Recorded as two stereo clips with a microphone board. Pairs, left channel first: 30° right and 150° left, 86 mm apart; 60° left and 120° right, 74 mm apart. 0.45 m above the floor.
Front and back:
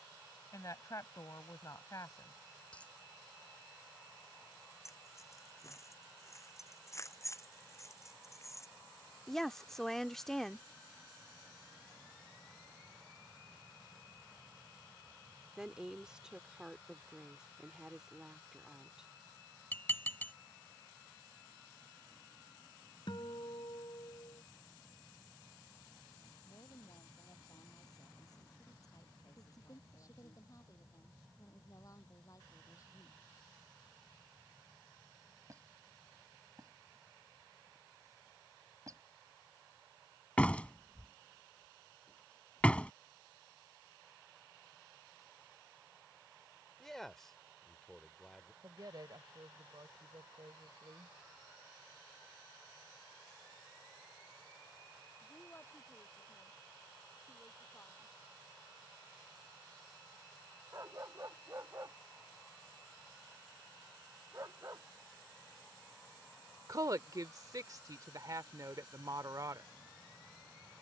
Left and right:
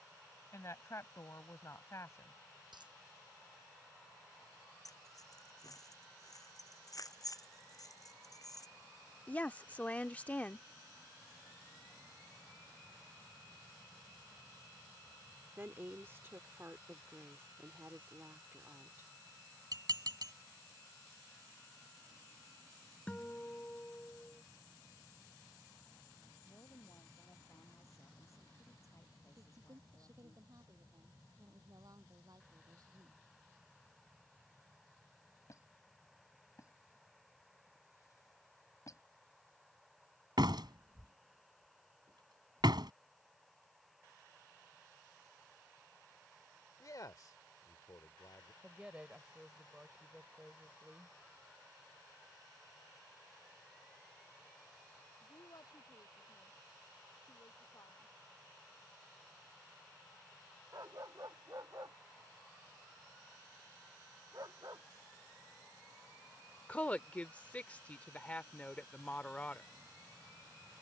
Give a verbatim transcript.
And that trapdoor was not fastened. Yes, so I understand. Then Ames took heart of grace and had his laughter out. More than once I have found myself in some pretty tight places. Did you think that she could have been happy with him when it was no longer likely they should meet? Yes, reported Gladly. Forget it, observed the barkeeper coldly. Do what you please with her. She was declined. Kullak gives sixty to the half note at the Moderato.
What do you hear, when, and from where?
0.5 s a woman speaking: 15° left
2.7 s a dropped coin: 105° right
4.8 s keys jangling: 25° left
9.3 s a woman speaking: 50° left
15.6 s a woman speaking: 135° right
19.7 s dishes clattering: 95° right
23.1 s a guitar: 10° right
26.4 s a woman speaking: 15° left
29.4 s a woman speaking: 80° right
35.5 s a squeak: 100° left
40.4 s a door slam: 105° right
46.8 s a man speaking: 55° left
48.6 s a woman speaking: 170° left
55.2 s a woman speaking: 35° left
60.7 s a dog barking: 155° right
66.7 s a woman speaking: 130° left